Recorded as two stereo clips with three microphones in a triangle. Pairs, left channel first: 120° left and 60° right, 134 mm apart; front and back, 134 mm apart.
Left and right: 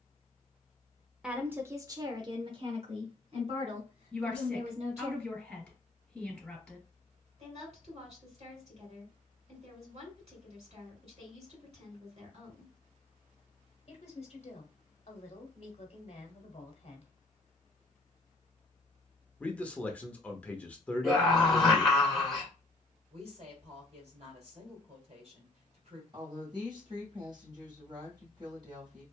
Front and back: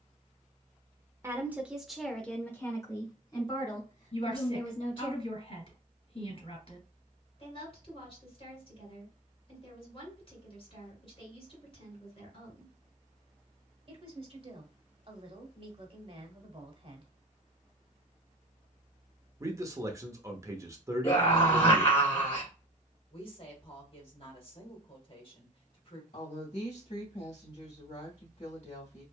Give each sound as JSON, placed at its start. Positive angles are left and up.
{"t": 1.2, "sound": "a woman speaking", "azimuth_deg": -135, "distance_m": 0.9}
{"t": 4.1, "sound": "a woman speaking", "azimuth_deg": 35, "distance_m": 2.0}
{"t": 7.4, "sound": "a woman speaking", "azimuth_deg": -30, "distance_m": 2.5}
{"t": 13.9, "sound": "a woman speaking", "azimuth_deg": 145, "distance_m": 1.3}
{"t": 19.4, "sound": "a man speaking", "azimuth_deg": -175, "distance_m": 0.9}
{"t": 21.0, "sound": "a scream", "azimuth_deg": 30, "distance_m": 1.2}
{"t": 23.1, "sound": "a woman speaking", "azimuth_deg": -30, "distance_m": 2.0}
{"t": 26.1, "sound": "a woman speaking", "azimuth_deg": -15, "distance_m": 2.0}